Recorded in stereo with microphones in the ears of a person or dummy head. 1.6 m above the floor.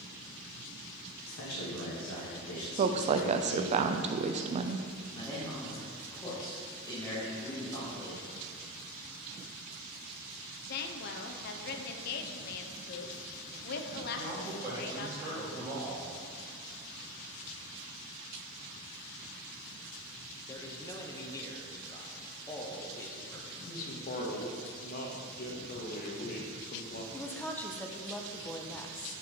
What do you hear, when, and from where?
1.3 s a man speaking: 80° left, 1.6 m
2.8 s a woman speaking: 35° right (ahead or behind), 0.5 m
5.2 s a man speaking: 20° left (ahead or behind), 2.5 m
10.7 s a woman speaking: 55° left (ahead or behind), 0.8 m
14.2 s a man speaking: 15° right (ahead or behind), 2 m
20.5 s a man speaking: 15° left (ahead or behind), 0.8 m
23.7 s a man speaking: 50° left (ahead or behind), 1.3 m
27.1 s a woman speaking: 10° left (ahead or behind), 0.7 m